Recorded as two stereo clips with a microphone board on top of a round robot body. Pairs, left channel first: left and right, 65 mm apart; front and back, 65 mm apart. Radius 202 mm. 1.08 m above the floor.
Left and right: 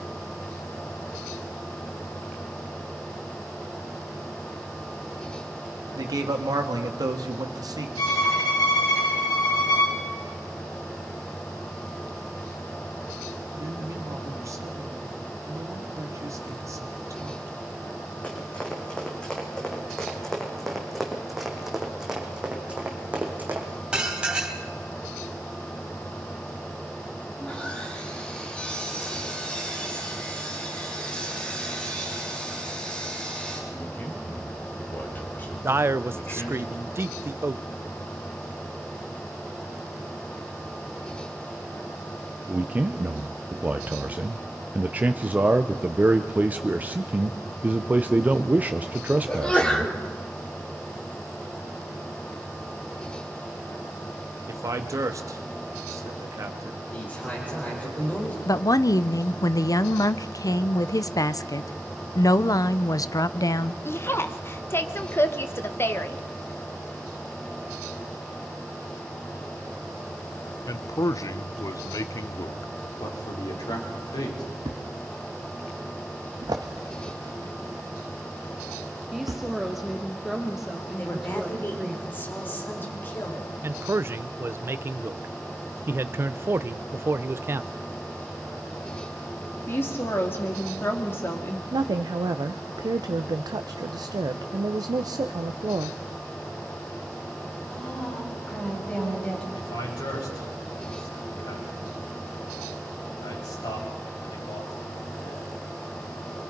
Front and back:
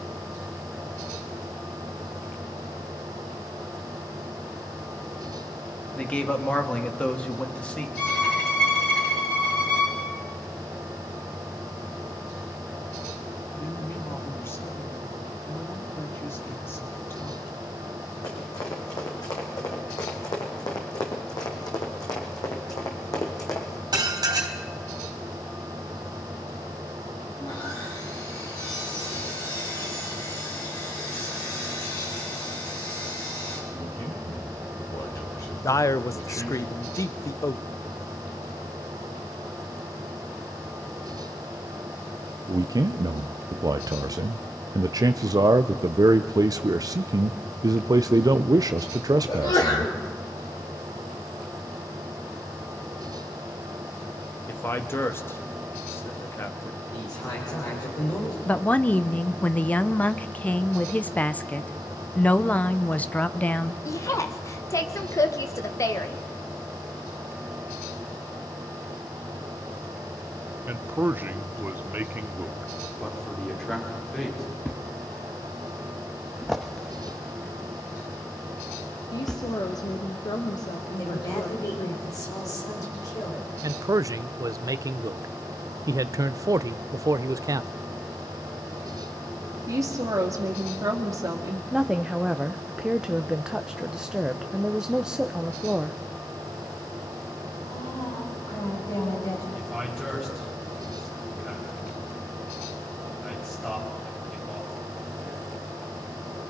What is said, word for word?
They gave up marveling at those who went to seek. Dire was the scream, and deep the oak. We can't know, replied Tarzan, and the chances are that the very place we are seeking is a place they don't wish us to trespass on. If I durst, said the captain. But one evening, when the young monk came with his basket, no line was dropped down. Yes! Take some cookies to the fairy. And Pershing was making book. But for the attractive bait. These sorrows made him throw himself into the badly and Saul's sons were killed. And Pershing was making book. He had turned forty before he was captain. These sorrows made him throw himself in. Nothing, however, appeared to have been touched or disturbed, and there was no soot on the floor. Ah, cried Bernadette. If I durst, I'd stop and take off.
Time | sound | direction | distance
6.0 | a man speaking | 70° right | 1.9 m
8.0 | a violin | 75° left | 5 m
13.5 | a woman speaking | 50° right | 3 m
18.2 | running footsteps | 20° left | 5 m
23.9 | dishes clattering | 165° right | 2.5 m
27.4 | sawing | 15° left | 7 m
33.7 | a man speaking | 30° left | 5.5 m
35.6 | a man speaking | 35° right | 0.7 m
42.5 | a man speaking | 155° right | 0.6 m
49.3 | a sneeze | 10° left | 3.5 m
54.5 | a man speaking | 50° right | 1.6 m
56.9 | a man speaking | 25° left | 4.5 m
58.5 | a woman speaking | 65° left | 0.8 m
63.9 | a woman speaking | 40° left | 1.5 m
70.7 | a man speaking | 125° left | 0.6 m
73.0 | a man speaking | 85° left | 4.5 m
74.7 | a thud | 85° right | 0.5 m
79.1 | a woman speaking | 5° right | 1.7 m
81.0 | a woman speaking | 30° left | 5 m
83.6 | a man speaking | 145° right | 0.5 m
89.7 | a woman speaking | 145° left | 2.5 m
91.7 | a woman speaking | 100° right | 0.7 m
97.7 | a woman speaking | 15° left | 9 m
99.5 | a man speaking | 85° left | 8 m